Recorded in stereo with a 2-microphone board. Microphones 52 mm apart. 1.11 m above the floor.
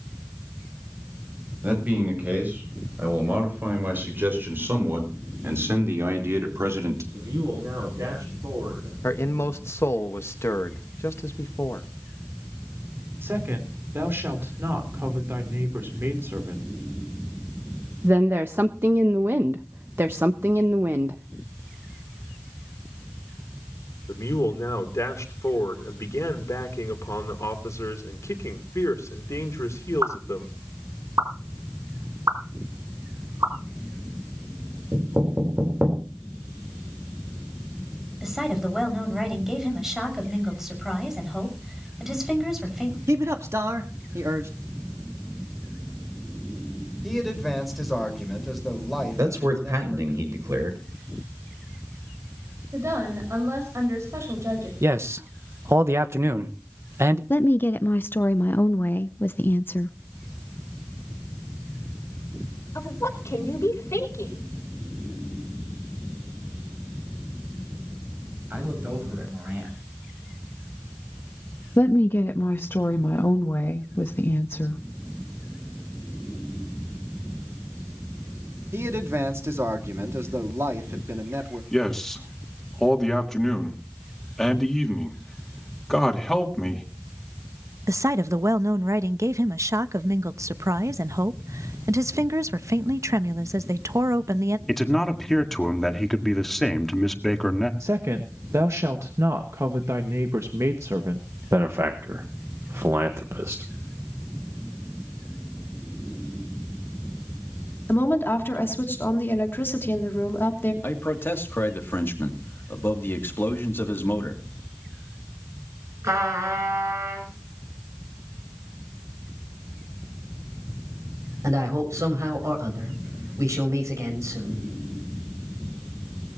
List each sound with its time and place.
1.6 s a man speaking: 30° right (ahead or behind), 8 m; by 7.0 s 65° right (ahead or behind), 3 m
7.1 s a man speaking: 80° right, 7.5 m
9.0 s a man speaking: 60° left (ahead or behind), 1.5 m
13.2 s a woman speaking: 50° right (ahead or behind), 4 m
18.0 s a woman speaking: 50° right (ahead or behind), 0.7 m
24.1 s a man speaking: 80° left, 3.5 m
30.0 s a pop: 75° right (ahead or behind), 3.5 m
34.9 s knocking: 30° right (ahead or behind), 4 m
38.2 s a woman speaking: 5° right (ahead or behind), 6 m
43.1 s a man speaking: 65° right (ahead or behind), 1.7 m
47.0 s a man speaking: centre (ahead or behind), 5 m
49.2 s a man speaking: 80° right, 6 m
52.7 s a woman speaking: 65° right (ahead or behind), 5.5 m
54.8 s a man speaking: 60° right (ahead or behind), 1.2 m
57.3 s a woman speaking: 45° left (ahead or behind), 0.6 m
62.8 s a woman speaking: 65° left (ahead or behind), 5 m
68.5 s a man speaking: 35° right (ahead or behind), 6.5 m
71.8 s a woman speaking: 50° left (ahead or behind), 1.1 m
78.7 s a man speaking: 60° right (ahead or behind), 2.5 m
81.7 s a man speaking: 5° left (ahead or behind), 2.5 m
87.9 s a woman speaking: 80° right, 0.8 m
94.7 s a man speaking: 5° left (ahead or behind), 1.9 m
97.8 s a woman speaking: 70° right (ahead or behind), 1.6 m
101.5 s a man speaking: 60° right (ahead or behind), 1.4 m
107.9 s a woman speaking: 45° left (ahead or behind), 3 m
110.8 s a man speaking: 45° left (ahead or behind), 2.5 m
116.0 s a trumpet: 80° right, 9 m
121.4 s a man speaking: 85° right, 6.5 m